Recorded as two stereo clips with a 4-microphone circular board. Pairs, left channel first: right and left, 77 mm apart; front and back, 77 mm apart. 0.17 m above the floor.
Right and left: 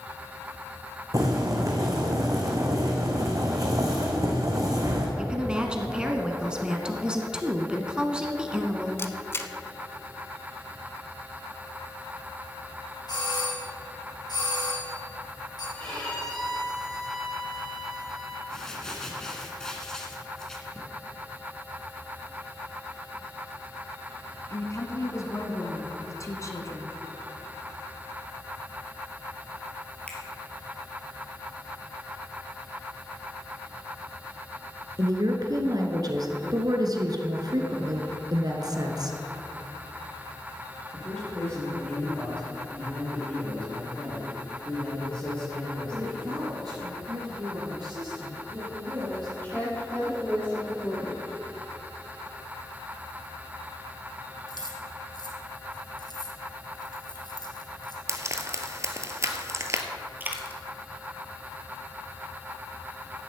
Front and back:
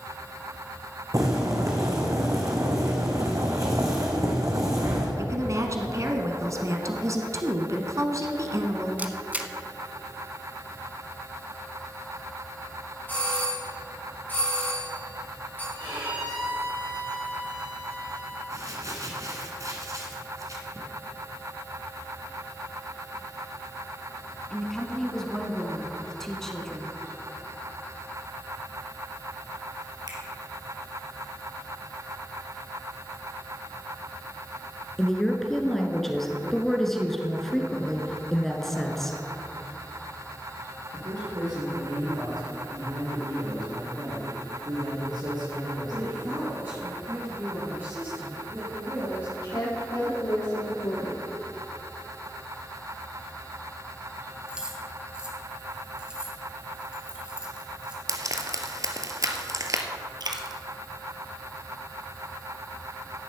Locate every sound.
1.1 s boiling: 135° left, 2.5 m
5.2 s a woman speaking: 165° left, 1.5 m
9.0 s a camera shutter: 125° right, 0.9 m
13.1 s a doorbell: 65° right, 5 m
15.8 s a violin: 165° right, 6 m
18.5 s crumpling: 170° right, 2 m
24.5 s a woman speaking: 85° right, 1.7 m
30.1 s a finger snap: 165° right, 3.5 m
35.0 s a woman speaking: 85° left, 1.8 m
40.9 s a man speaking: 165° right, 4.5 m
45.9 s a woman speaking: 115° left, 3.5 m
49.4 s a woman speaking: 25° right, 5.5 m
54.5 s keys jangling: 105° right, 2 m
58.1 s frying: 140° left, 1.3 m
60.2 s a dropped coin: 155° left, 1.7 m